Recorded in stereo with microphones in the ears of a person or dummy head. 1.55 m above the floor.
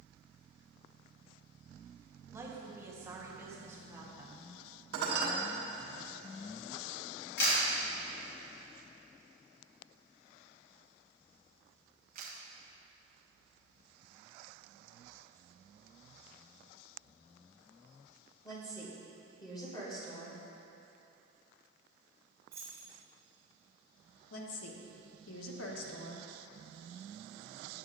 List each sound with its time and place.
2.3 s a woman speaking: 20° right (ahead or behind), 1.0 m
4.9 s dishes clattering: 60° right (ahead or behind), 1.2 m
7.4 s a camera shutter: 65° left (ahead or behind), 1.8 m
12.2 s a camera shutter: 50° right (ahead or behind), 0.8 m
18.4 s a woman speaking: 25° left (ahead or behind), 1.9 m
22.5 s keys jangling: 15° right (ahead or behind), 1.7 m
24.3 s a woman speaking: 80° left, 0.8 m